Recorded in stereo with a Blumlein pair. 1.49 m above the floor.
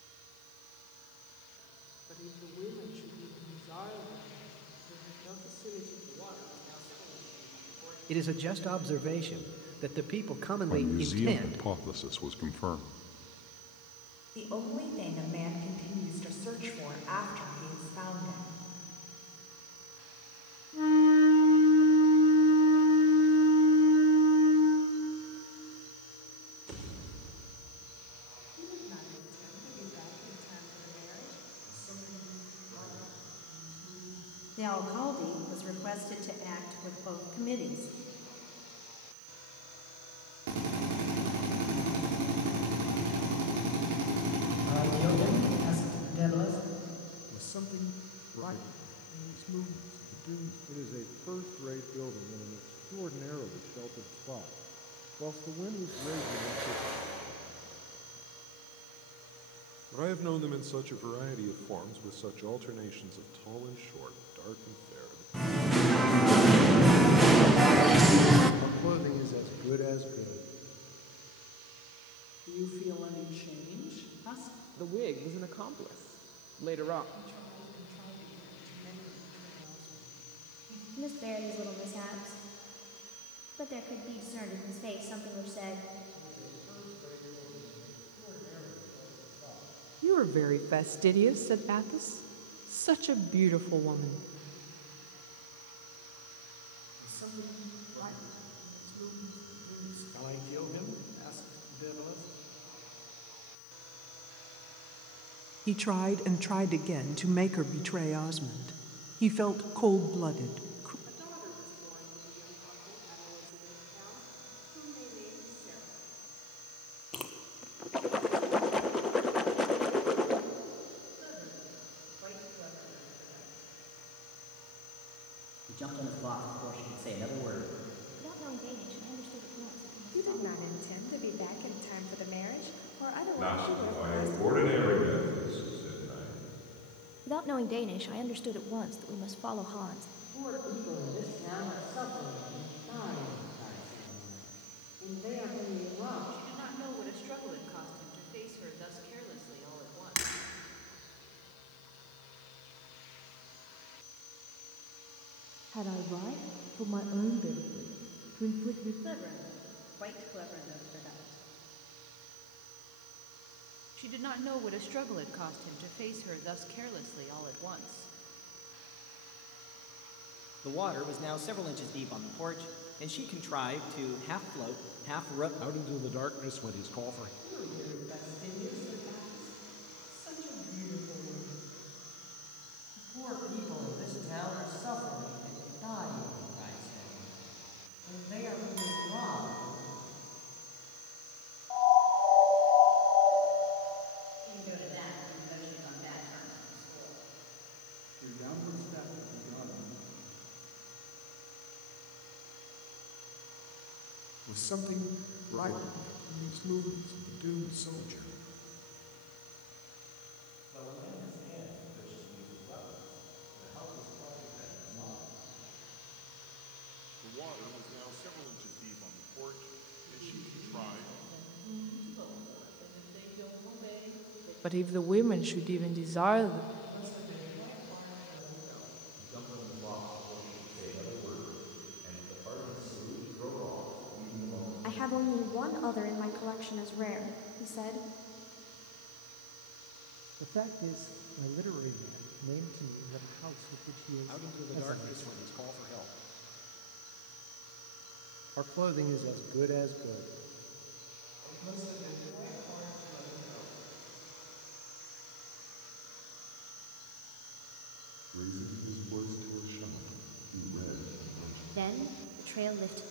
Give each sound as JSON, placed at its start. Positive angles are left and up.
{"t": 2.1, "sound": "a woman speaking", "azimuth_deg": 5, "distance_m": 3.5}
{"t": 6.1, "sound": "a man speaking", "azimuth_deg": -20, "distance_m": 6.5}
{"t": 8.1, "sound": "a man speaking", "azimuth_deg": -25, "distance_m": 1.4}
{"t": 10.7, "sound": "a man speaking", "azimuth_deg": 30, "distance_m": 0.6}
{"t": 14.3, "sound": "a woman speaking", "azimuth_deg": 5, "distance_m": 5.5}
{"t": 20.7, "sound": "a flute", "azimuth_deg": 55, "distance_m": 2.5}
{"t": 26.7, "sound": "a pop", "azimuth_deg": -15, "distance_m": 5.0}
{"t": 28.6, "sound": "a woman speaking", "azimuth_deg": 45, "distance_m": 3.5}
{"t": 31.6, "sound": "a man speaking", "azimuth_deg": -40, "distance_m": 7.5}
{"t": 34.6, "sound": "a woman speaking", "azimuth_deg": 25, "distance_m": 3.0}
{"t": 40.5, "sound": "a drill", "azimuth_deg": -55, "distance_m": 5.0}
{"t": 44.7, "sound": "a man speaking", "azimuth_deg": 30, "distance_m": 8.0}
{"t": 47.3, "sound": "a man speaking", "azimuth_deg": 50, "distance_m": 1.1}
{"t": 50.7, "sound": "a man speaking", "azimuth_deg": 0, "distance_m": 1.1}
{"t": 55.9, "sound": "a sliding door", "azimuth_deg": -30, "distance_m": 9.0}
{"t": 59.9, "sound": "a man speaking", "azimuth_deg": -40, "distance_m": 0.9}
{"t": 65.3, "sound": "singing", "azimuth_deg": -5, "distance_m": 1.1}
{"t": 68.6, "sound": "a man speaking", "azimuth_deg": 55, "distance_m": 1.2}
{"t": 72.5, "sound": "a woman speaking", "azimuth_deg": 30, "distance_m": 3.0}
{"t": 74.8, "sound": "a woman speaking", "azimuth_deg": -40, "distance_m": 0.7}
{"t": 77.1, "sound": "a woman speaking", "azimuth_deg": -25, "distance_m": 7.0}
{"t": 81.0, "sound": "a woman speaking", "azimuth_deg": 0, "distance_m": 2.5}
{"t": 86.1, "sound": "a man speaking", "azimuth_deg": 5, "distance_m": 7.0}
{"t": 90.0, "sound": "a woman speaking", "azimuth_deg": -60, "distance_m": 0.6}
{"t": 97.0, "sound": "a man speaking", "azimuth_deg": -70, "distance_m": 2.5}
{"t": 100.1, "sound": "a man speaking", "azimuth_deg": 55, "distance_m": 1.8}
{"t": 105.7, "sound": "a woman speaking", "azimuth_deg": -5, "distance_m": 0.9}
{"t": 111.1, "sound": "a woman speaking", "azimuth_deg": -30, "distance_m": 3.5}
{"t": 117.1, "sound": "a whoosh", "azimuth_deg": 10, "distance_m": 1.2}
{"t": 121.2, "sound": "a woman speaking", "azimuth_deg": -55, "distance_m": 6.0}
{"t": 125.7, "sound": "a man speaking", "azimuth_deg": -10, "distance_m": 4.0}
{"t": 128.2, "sound": "a woman speaking", "azimuth_deg": -20, "distance_m": 3.5}
{"t": 130.1, "sound": "a woman speaking", "azimuth_deg": 65, "distance_m": 1.5}
{"t": 133.4, "sound": "a man speaking", "azimuth_deg": -5, "distance_m": 8.5}
{"t": 137.3, "sound": "a woman speaking", "azimuth_deg": 15, "distance_m": 1.2}
{"t": 140.2, "sound": "a man speaking", "azimuth_deg": 30, "distance_m": 4.5}
{"t": 146.3, "sound": "a woman speaking", "azimuth_deg": -35, "distance_m": 4.0}
{"t": 150.2, "sound": "breaking glass", "azimuth_deg": -15, "distance_m": 6.0}
{"t": 155.7, "sound": "a woman speaking", "azimuth_deg": -10, "distance_m": 2.0}
{"t": 159.0, "sound": "a woman speaking", "azimuth_deg": 10, "distance_m": 4.0}
{"t": 164.0, "sound": "a woman speaking", "azimuth_deg": -55, "distance_m": 1.1}
{"t": 170.6, "sound": "a man speaking", "azimuth_deg": 30, "distance_m": 1.5}
{"t": 175.6, "sound": "a man speaking", "azimuth_deg": 35, "distance_m": 1.0}
{"t": 177.4, "sound": "a woman speaking", "azimuth_deg": 0, "distance_m": 7.5}
{"t": 183.0, "sound": "a man speaking", "azimuth_deg": 5, "distance_m": 8.5}
{"t": 188.8, "sound": "a clink", "azimuth_deg": -50, "distance_m": 6.5}
{"t": 191.7, "sound": "a siren", "azimuth_deg": 35, "distance_m": 6.0}
{"t": 194.4, "sound": "a woman speaking", "azimuth_deg": -65, "distance_m": 7.0}
{"t": 198.2, "sound": "a man speaking", "azimuth_deg": -60, "distance_m": 4.5}
{"t": 204.5, "sound": "a man speaking", "azimuth_deg": 55, "distance_m": 1.8}
{"t": 210.7, "sound": "a man speaking", "azimuth_deg": 10, "distance_m": 9.5}
{"t": 217.2, "sound": "a man speaking", "azimuth_deg": -45, "distance_m": 2.0}
{"t": 220.1, "sound": "a woman speaking", "azimuth_deg": -60, "distance_m": 3.5}
{"t": 224.6, "sound": "a woman speaking", "azimuth_deg": -10, "distance_m": 1.0}
{"t": 226.7, "sound": "a woman speaking", "azimuth_deg": -70, "distance_m": 7.0}
{"t": 229.2, "sound": "a man speaking", "azimuth_deg": -30, "distance_m": 6.5}
{"t": 234.8, "sound": "a woman speaking", "azimuth_deg": 35, "distance_m": 2.0}
{"t": 240.4, "sound": "a man speaking", "azimuth_deg": -65, "distance_m": 0.7}
{"t": 244.3, "sound": "a man speaking", "azimuth_deg": 45, "distance_m": 1.6}
{"t": 248.6, "sound": "a man speaking", "azimuth_deg": -65, "distance_m": 0.7}
{"t": 251.4, "sound": "a woman speaking", "azimuth_deg": -50, "distance_m": 9.0}
{"t": 258.3, "sound": "a man speaking", "azimuth_deg": -65, "distance_m": 2.5}
{"t": 261.8, "sound": "a woman speaking", "azimuth_deg": -65, "distance_m": 1.0}